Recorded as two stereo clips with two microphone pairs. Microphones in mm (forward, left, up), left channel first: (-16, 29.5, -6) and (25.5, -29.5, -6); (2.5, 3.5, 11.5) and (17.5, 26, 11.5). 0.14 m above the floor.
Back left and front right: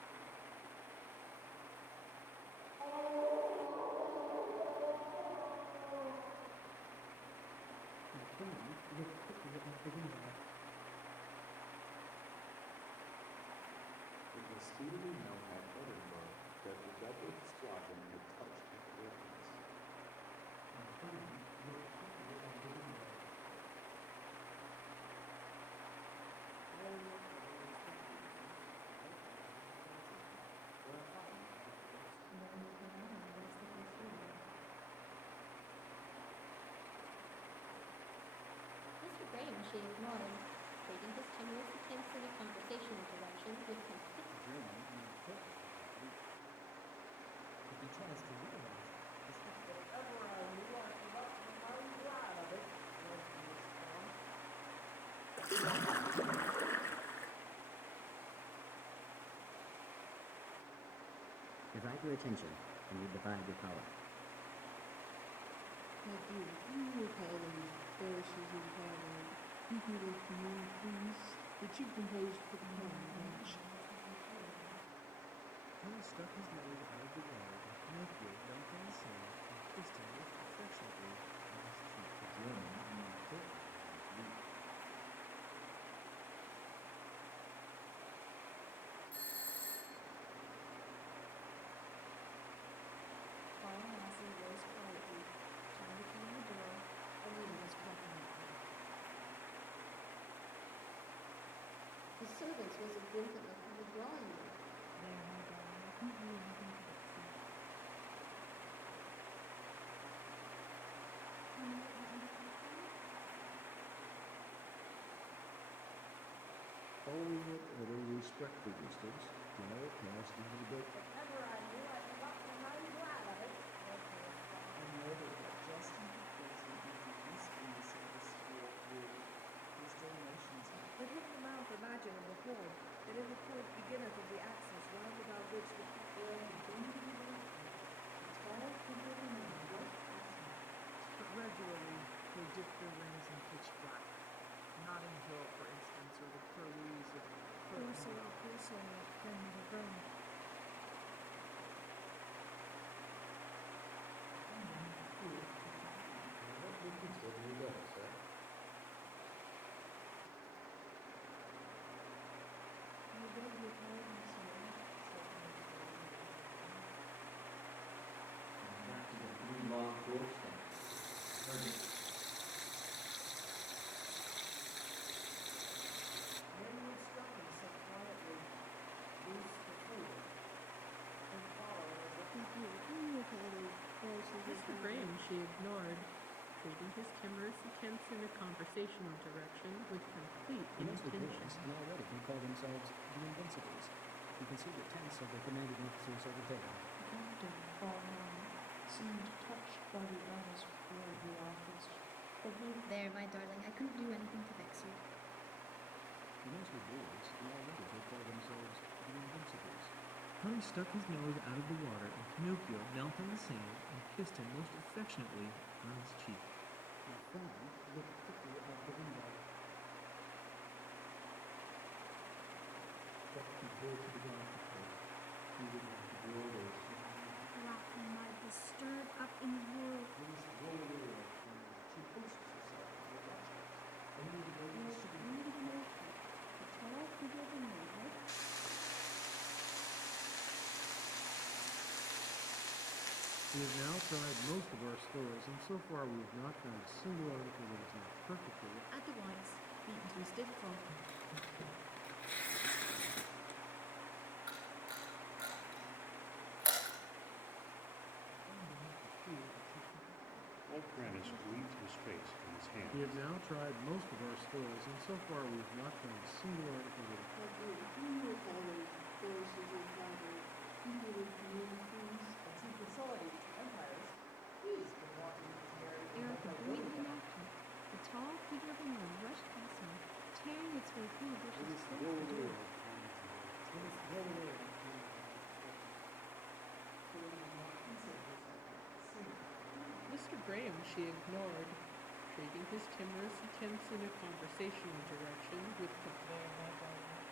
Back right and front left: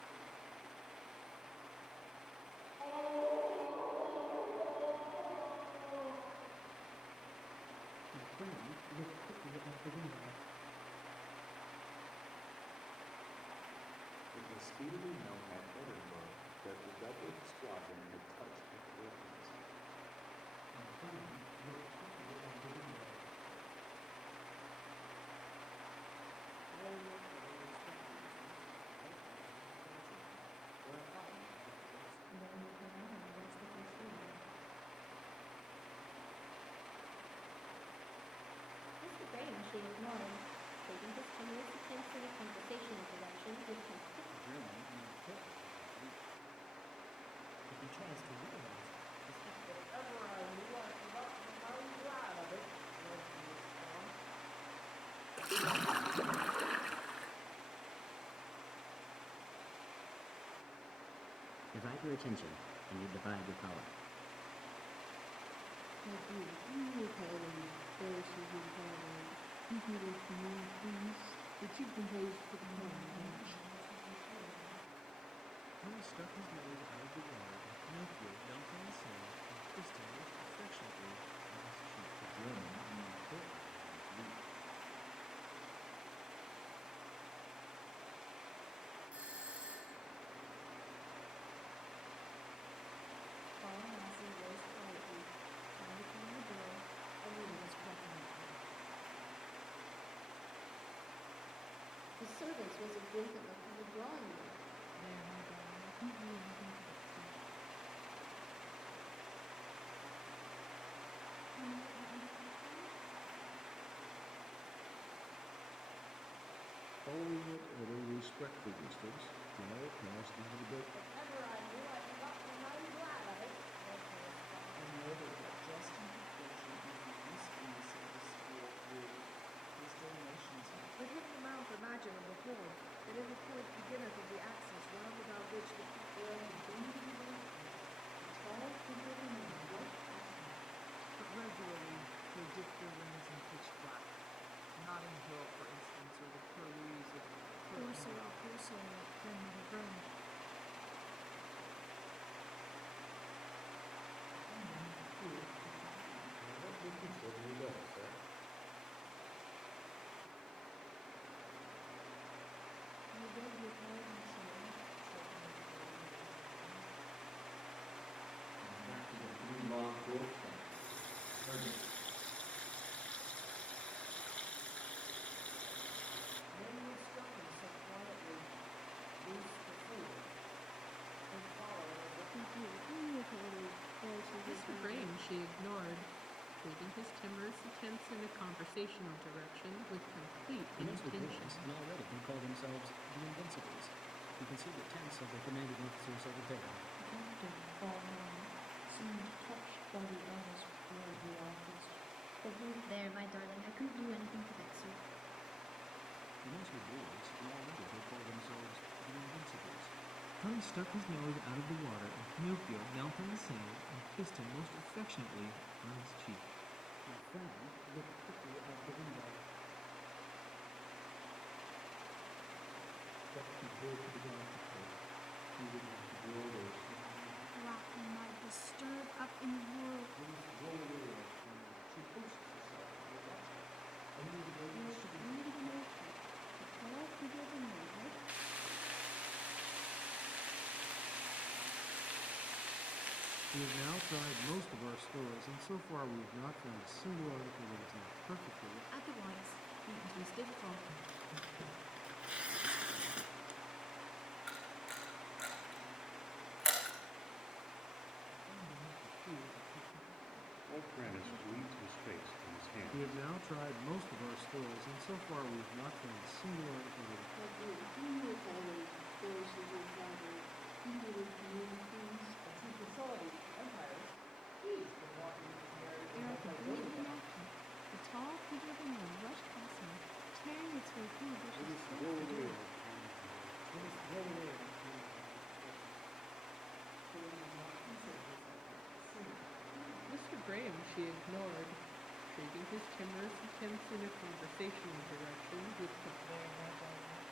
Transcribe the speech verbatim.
It was speedily known at Edinburgh that the double squadron had touched its weapons. Mister Graham she ignored, taking his curious attempts in a conversational direction with complete German and purpose. If he tries to realize this is whatever I knew I forgot to find out of it, was the response. Divide your attention, and you divide your power. Thank you. You kindly Pharisees and Father. You can wait for me, please. The chief composed for the march. Henry struck his nose out of the water and Pinocchio jumped on the sand and kissed him most affectionately on his cheek. The German and important his weak. Paul and Lassie rose quietly, turned to clean the door, and Rita was plucking at them. The servants was a group that looked at the drawing room. There, my darling, I can't do anything to fix you. Can you let me fix you? Following it at a respectful distance, Clara passed into the boat. Whatever I knew, I forgot to remind you out of it. I know that just in proportion to the usefulness of the sport with his donations, but hit the mouth imaginable form, that it record beginneth of the axis round about which the people are continually all people in the world. But regularly, they dip their wings in pitch black. Notting Hill, for instance, or the Curlews of Curso, Curso, Grandmother Burned. What do you think of the letter, sir? I beg your pardon, sir. Back to the blue long course. Then we struck him so quietly, loose the food, and followed the Mister Graham she ignored, treating his timorous attempts in a conversational direction with complete inattention. And already who call themselves the Invincibles. You can see the tents of the commanding officers over there. Captain Ballman seemed touched by the honest word of the office. There, my darling, I couldn't do anything to vex you. The most rewards, and already they call themselves the Invincibles. Tommy stuck his nose out of the water, and Pinocchio knelt on the sand and kissed him most affectionately on his cheek. My friend looked quickly out the window. But he broke the ground to play. He would not go away. Laughing might be stirred up in the world. It is go away, and she boasts herself in the water. Only the baby should be able to know it. It's all together now, right? We have now tried most of our stores, and so far we have not found a single article that is not perfectly otherwise beaten to a stiff pulp. Old Grannis waved his face in his hand. We have now tried most of our stores, and so far we have not found a single article that two consolidated empires, he's been walking with Mary. Eric agreed with action. The tall figure of a man rushed past him, tearing its way through the bushes. It is Galileo. It is Galileo. Mister Graham she ignored, treating his timorous attempts in a conversational direction with the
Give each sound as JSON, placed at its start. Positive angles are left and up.
{"t": 2.8, "sound": "a scream", "azimuth_deg": 0, "distance_m": 5.5}
{"t": 8.1, "sound": "a man speaking", "azimuth_deg": 100, "distance_m": 3.0}
{"t": 14.3, "sound": "a man speaking", "azimuth_deg": 160, "distance_m": 7.0}
{"t": 20.7, "sound": "a man speaking", "azimuth_deg": 15, "distance_m": 8.5}
{"t": 26.7, "sound": "a man speaking", "azimuth_deg": 145, "distance_m": 9.5}
{"t": 32.3, "sound": "a woman speaking", "azimuth_deg": -25, "distance_m": 9.5}
{"t": 39.0, "sound": "a woman speaking", "azimuth_deg": 30, "distance_m": 4.5}
{"t": 44.3, "sound": "a man speaking", "azimuth_deg": -5, "distance_m": 2.5}
{"t": 47.7, "sound": "a man speaking", "azimuth_deg": 155, "distance_m": 4.0}
{"t": 49.7, "sound": "a woman speaking", "azimuth_deg": 145, "distance_m": 8.0}
{"t": 55.4, "sound": "a splash", "azimuth_deg": 130, "distance_m": 1.3}
{"t": 61.7, "sound": "a man speaking", "azimuth_deg": -75, "distance_m": 1.3}
{"t": 66.0, "sound": "a woman speaking", "azimuth_deg": 25, "distance_m": 2.5}
{"t": 72.6, "sound": "a woman speaking", "azimuth_deg": -45, "distance_m": 8.5}
{"t": 75.8, "sound": "a man speaking", "azimuth_deg": -60, "distance_m": 1.4}
{"t": 82.2, "sound": "a man speaking", "azimuth_deg": -55, "distance_m": 6.0}
{"t": 89.1, "sound": "a doorbell", "azimuth_deg": 65, "distance_m": 3.0}
{"t": 93.6, "sound": "a woman speaking", "azimuth_deg": 35, "distance_m": 4.5}
{"t": 97.2, "sound": "a woman speaking", "azimuth_deg": 155, "distance_m": 4.5}
{"t": 102.2, "sound": "a woman speaking", "azimuth_deg": 130, "distance_m": 6.0}
{"t": 105.0, "sound": "a woman speaking", "azimuth_deg": -110, "distance_m": 2.0}
{"t": 111.6, "sound": "a woman speaking", "azimuth_deg": -100, "distance_m": 2.0}
{"t": 117.1, "sound": "a man speaking", "azimuth_deg": 165, "distance_m": 2.0}
{"t": 120.9, "sound": "a woman speaking", "azimuth_deg": 65, "distance_m": 5.5}
{"t": 124.8, "sound": "a woman speaking", "azimuth_deg": -10, "distance_m": 3.5}
{"t": 131.0, "sound": "a woman speaking", "azimuth_deg": 0, "distance_m": 2.5}
{"t": 136.2, "sound": "a woman speaking", "azimuth_deg": -15, "distance_m": 8.0}
{"t": 141.2, "sound": "a woman speaking", "azimuth_deg": 50, "distance_m": 1.3}
{"t": 147.8, "sound": "a woman speaking", "azimuth_deg": 140, "distance_m": 1.8}
{"t": 154.3, "sound": "a man speaking", "azimuth_deg": 120, "distance_m": 7.0}
{"t": 156.4, "sound": "a man speaking", "azimuth_deg": -55, "distance_m": 5.0}
{"t": 163.1, "sound": "a woman speaking", "azimuth_deg": -30, "distance_m": 7.5}
{"t": 168.6, "sound": "a man speaking", "azimuth_deg": 25, "distance_m": 9.5}
{"t": 170.7, "sound": "a running tap", "azimuth_deg": -140, "distance_m": 1.5}
{"t": 176.5, "sound": "a woman speaking", "azimuth_deg": 60, "distance_m": 6.5}
{"t": 182.3, "sound": "a woman speaking", "azimuth_deg": -75, "distance_m": 1.8}
{"t": 184.5, "sound": "a woman speaking", "azimuth_deg": -10, "distance_m": 1.7}
{"t": 190.8, "sound": "a man speaking", "azimuth_deg": -60, "distance_m": 2.5}
{"t": 197.0, "sound": "a woman speaking", "azimuth_deg": 50, "distance_m": 4.5}
{"t": 202.9, "sound": "a woman speaking", "azimuth_deg": 30, "distance_m": 2.5}
{"t": 206.4, "sound": "a man speaking", "azimuth_deg": -60, "distance_m": 1.3}
{"t": 210.4, "sound": "a man speaking", "azimuth_deg": 55, "distance_m": 1.1}
{"t": 217.1, "sound": "a man speaking", "azimuth_deg": 130, "distance_m": 2.5}
{"t": 223.3, "sound": "a man speaking", "azimuth_deg": -40, "distance_m": 4.5}
{"t": 227.6, "sound": "a woman speaking", "azimuth_deg": 125, "distance_m": 1.7}
{"t": 230.2, "sound": "a man speaking", "azimuth_deg": 95, "distance_m": 7.0}
{"t": 231.9, "sound": "a man speaking", "azimuth_deg": 110, "distance_m": 5.5}
{"t": 234.7, "sound": "a woman speaking", "azimuth_deg": -75, "distance_m": 3.0}
{"t": 238.3, "sound": "frying", "azimuth_deg": 85, "distance_m": 5.0}
{"t": 243.5, "sound": "a man speaking", "azimuth_deg": 130, "distance_m": 1.0}
{"t": 248.9, "sound": "a woman speaking", "azimuth_deg": -125, "distance_m": 2.0}
{"t": 250.9, "sound": "tearing paper", "azimuth_deg": 65, "distance_m": 2.0}
{"t": 254.5, "sound": "a camera shutter", "azimuth_deg": -25, "distance_m": 6.5}
{"t": 258.3, "sound": "a man speaking", "azimuth_deg": 120, "distance_m": 2.5}
{"t": 260.7, "sound": "a man speaking", "azimuth_deg": -150, "distance_m": 2.5}
{"t": 262.9, "sound": "a man speaking", "azimuth_deg": -5, "distance_m": 1.5}
{"t": 267.4, "sound": "a woman speaking", "azimuth_deg": 175, "distance_m": 4.5}
{"t": 272.4, "sound": "a woman speaking", "azimuth_deg": 75, "distance_m": 7.0}
{"t": 276.1, "sound": "a woman speaking", "azimuth_deg": -115, "distance_m": 1.0}
{"t": 281.6, "sound": "a man speaking", "azimuth_deg": -80, "distance_m": 3.0}
{"t": 283.7, "sound": "a man speaking", "azimuth_deg": 10, "distance_m": 3.5}
{"t": 287.1, "sound": "a woman speaking", "azimuth_deg": 80, "distance_m": 9.5}
{"t": 290.1, "sound": "a woman speaking", "azimuth_deg": 35, "distance_m": 2.5}
{"t": 296.2, "sound": "a woman speaking", "azimuth_deg": -165, "distance_m": 3.5}